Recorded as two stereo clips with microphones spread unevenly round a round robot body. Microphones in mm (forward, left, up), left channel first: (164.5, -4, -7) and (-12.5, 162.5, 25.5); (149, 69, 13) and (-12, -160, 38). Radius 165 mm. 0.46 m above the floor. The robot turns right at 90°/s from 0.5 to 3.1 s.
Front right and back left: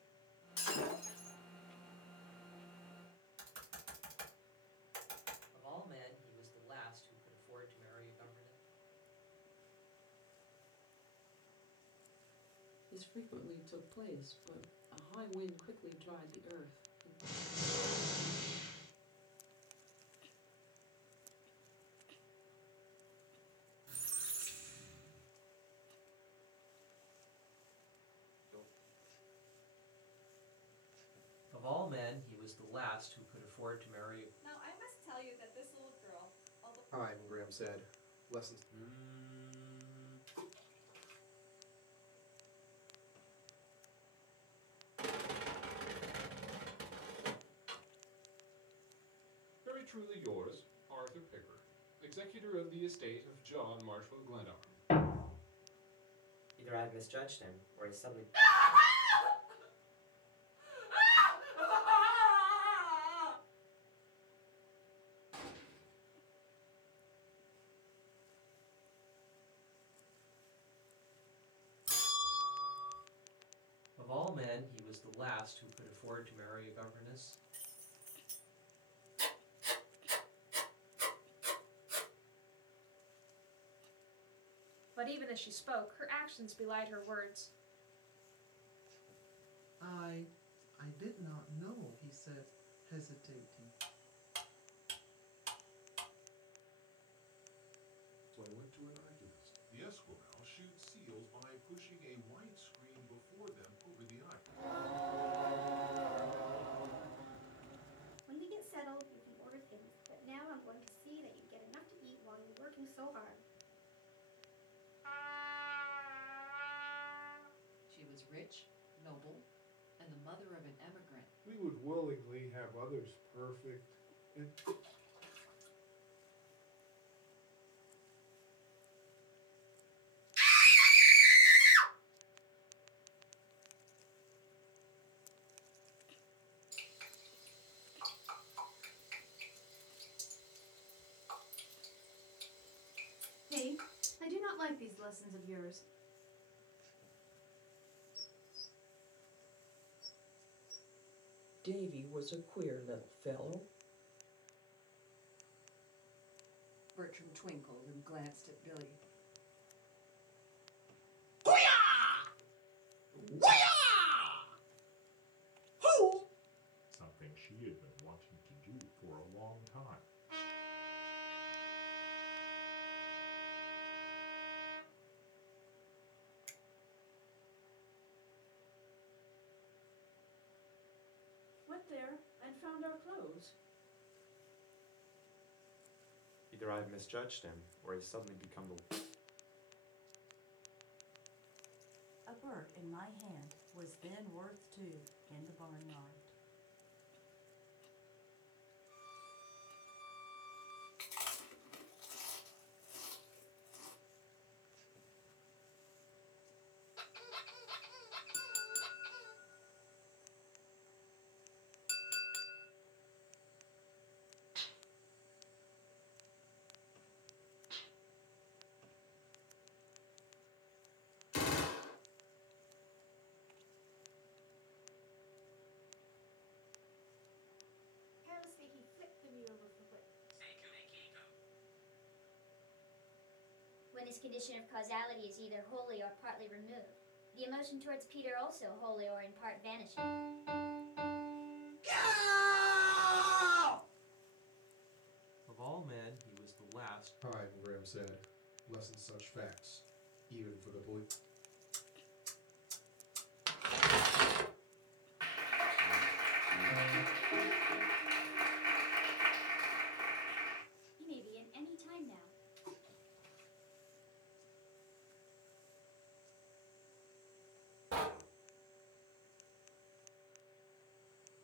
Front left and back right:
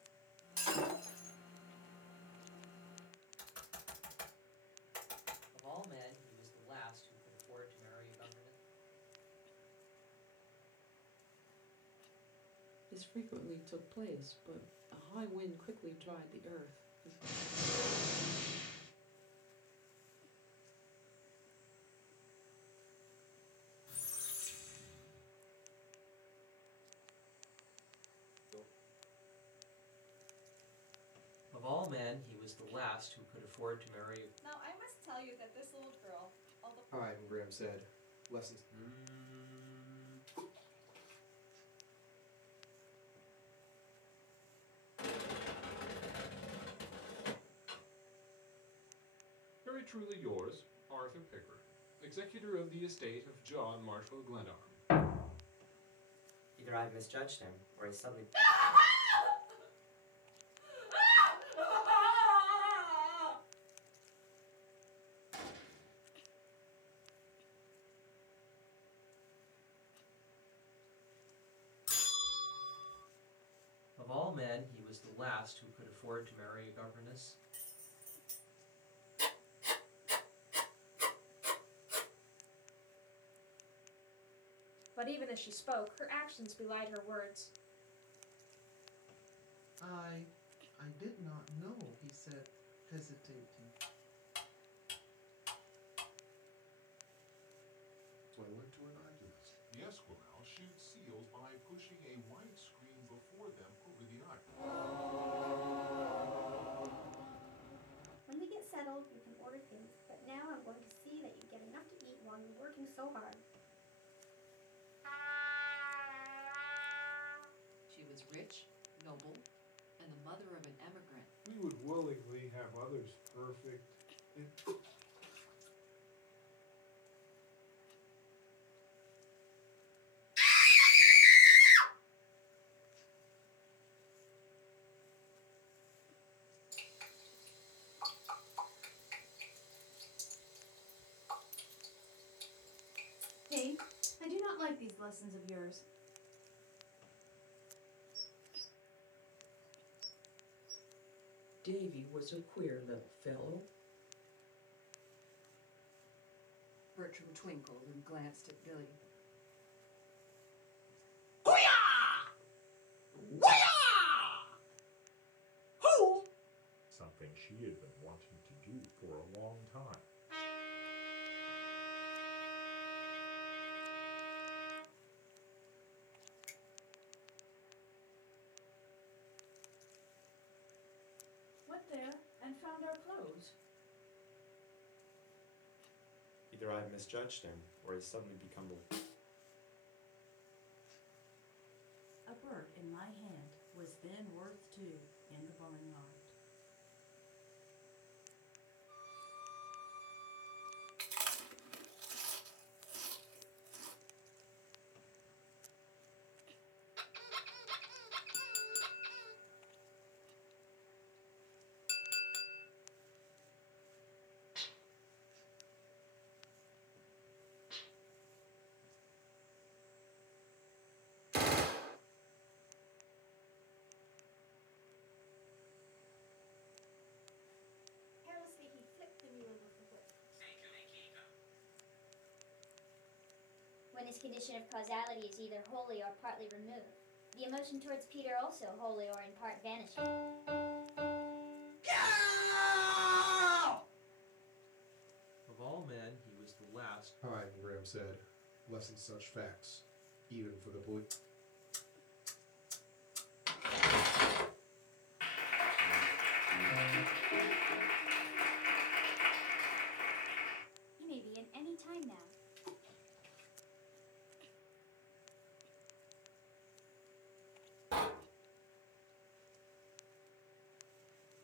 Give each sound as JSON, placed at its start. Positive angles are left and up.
{"t": 0.6, "sound": "breaking glass", "azimuth_deg": -65, "distance_m": 2.5}
{"t": 3.4, "sound": "typing on a keyboard", "azimuth_deg": 150, "distance_m": 1.9}
{"t": 5.5, "sound": "a man speaking", "azimuth_deg": 130, "distance_m": 1.7}
{"t": 12.9, "sound": "a woman speaking", "azimuth_deg": -70, "distance_m": 0.9}
{"t": 17.2, "sound": "an explosion", "azimuth_deg": -15, "distance_m": 1.0}
{"t": 23.9, "sound": "a squeak", "azimuth_deg": 100, "distance_m": 0.9}
{"t": 28.5, "sound": "a microwave", "azimuth_deg": 165, "distance_m": 2.5}
{"t": 31.5, "sound": "a man speaking", "azimuth_deg": -175, "distance_m": 1.9}
{"t": 34.4, "sound": "a woman speaking", "azimuth_deg": -60, "distance_m": 1.3}
{"t": 36.9, "sound": "a man speaking", "azimuth_deg": 175, "distance_m": 2.5}
{"t": 38.7, "sound": "singing", "azimuth_deg": 175, "distance_m": 2.5}
{"t": 40.3, "sound": "a splash", "azimuth_deg": 150, "distance_m": 1.8}
{"t": 45.0, "sound": "a rattle", "azimuth_deg": 105, "distance_m": 0.9}
{"t": 49.6, "sound": "a man speaking", "azimuth_deg": 175, "distance_m": 2.5}
{"t": 54.9, "sound": "a thud", "azimuth_deg": 25, "distance_m": 0.6}
{"t": 56.6, "sound": "a man speaking", "azimuth_deg": -165, "distance_m": 1.4}
{"t": 58.3, "sound": "a scream", "azimuth_deg": 165, "distance_m": 2.5}
{"t": 65.3, "sound": "a gunshot", "azimuth_deg": -155, "distance_m": 0.8}
{"t": 71.9, "sound": "a bell", "azimuth_deg": 45, "distance_m": 1.6}
{"t": 74.0, "sound": "a man speaking", "azimuth_deg": 180, "distance_m": 1.8}
{"t": 77.5, "sound": "keys jangling", "azimuth_deg": 180, "distance_m": 1.4}
{"t": 79.2, "sound": "writing", "azimuth_deg": 150, "distance_m": 2.5}
{"t": 85.0, "sound": "a woman speaking", "azimuth_deg": 125, "distance_m": 1.0}
{"t": 89.8, "sound": "a woman speaking", "azimuth_deg": 155, "distance_m": 1.0}
{"t": 93.8, "sound": "cutlery clinking", "azimuth_deg": 105, "distance_m": 1.3}
{"t": 98.3, "sound": "a man speaking", "azimuth_deg": -155, "distance_m": 1.0}
{"t": 99.7, "sound": "a man speaking", "azimuth_deg": 145, "distance_m": 3.0}
{"t": 104.5, "sound": "singing", "azimuth_deg": 115, "distance_m": 0.8}
{"t": 108.3, "sound": "a woman speaking", "azimuth_deg": 165, "distance_m": 2.5}
{"t": 115.0, "sound": "a trumpet", "azimuth_deg": -145, "distance_m": 1.3}
{"t": 117.9, "sound": "a woman speaking", "azimuth_deg": -150, "distance_m": 0.9}
{"t": 121.5, "sound": "a man speaking", "azimuth_deg": 100, "distance_m": 1.3}
{"t": 124.6, "sound": "a splash", "azimuth_deg": 155, "distance_m": 2.0}
{"t": 130.4, "sound": "a scream", "azimuth_deg": 130, "distance_m": 2.0}
{"t": 136.7, "sound": "dripping", "azimuth_deg": 180, "distance_m": 2.5}
{"t": 143.5, "sound": "a woman speaking", "azimuth_deg": -175, "distance_m": 1.5}
{"t": 148.1, "sound": "dishes clattering", "azimuth_deg": -170, "distance_m": 1.4}
{"t": 151.6, "sound": "a woman speaking", "azimuth_deg": 70, "distance_m": 1.3}
{"t": 156.9, "sound": "a woman speaking", "azimuth_deg": 70, "distance_m": 1.0}
{"t": 161.4, "sound": "a shout", "azimuth_deg": 115, "distance_m": 0.8}
{"t": 166.9, "sound": "a man speaking", "azimuth_deg": -95, "distance_m": 1.2}
{"t": 170.3, "sound": "a trumpet", "azimuth_deg": 170, "distance_m": 2.5}
{"t": 176.5, "sound": "a finger snap", "azimuth_deg": 80, "distance_m": 0.5}
{"t": 181.7, "sound": "a woman speaking", "azimuth_deg": 130, "distance_m": 1.6}
{"t": 186.5, "sound": "a man speaking", "azimuth_deg": 25, "distance_m": 0.9}
{"t": 188.9, "sound": "a snare drum", "azimuth_deg": 50, "distance_m": 0.6}
{"t": 192.3, "sound": "a woman speaking", "azimuth_deg": 55, "distance_m": 1.6}
{"t": 198.9, "sound": "a violin", "azimuth_deg": 170, "distance_m": 1.5}
{"t": 201.0, "sound": "chewing", "azimuth_deg": -85, "distance_m": 0.7}
{"t": 207.0, "sound": "a squeak", "azimuth_deg": -100, "distance_m": 0.6}
{"t": 208.3, "sound": "a clink", "azimuth_deg": 0, "distance_m": 0.7}
{"t": 214.6, "sound": "dishes clattering", "azimuth_deg": 145, "distance_m": 1.1}
{"t": 221.3, "sound": "a gunshot", "azimuth_deg": -65, "distance_m": 0.7}
{"t": 228.2, "sound": "a woman speaking", "azimuth_deg": 150, "distance_m": 1.8}
{"t": 230.3, "sound": "whispering", "azimuth_deg": 40, "distance_m": 1.8}
{"t": 233.9, "sound": "a woman speaking", "azimuth_deg": 150, "distance_m": 1.5}
{"t": 240.0, "sound": "a piano", "azimuth_deg": 155, "distance_m": 2.5}
{"t": 241.8, "sound": "a scream", "azimuth_deg": 175, "distance_m": 2.5}
{"t": 245.5, "sound": "a man speaking", "azimuth_deg": 50, "distance_m": 1.7}
{"t": 247.2, "sound": "a man speaking", "azimuth_deg": -75, "distance_m": 1.6}
{"t": 251.1, "sound": "ticking", "azimuth_deg": 130, "distance_m": 2.0}
{"t": 253.5, "sound": "crumpling", "azimuth_deg": 115, "distance_m": 0.8}
{"t": 255.2, "sound": "a clap", "azimuth_deg": 60, "distance_m": 0.9}
{"t": 261.0, "sound": "a woman speaking", "azimuth_deg": -40, "distance_m": 1.1}
{"t": 262.6, "sound": "a splash", "azimuth_deg": -170, "distance_m": 2.0}
{"t": 267.9, "sound": "knocking", "azimuth_deg": -175, "distance_m": 0.6}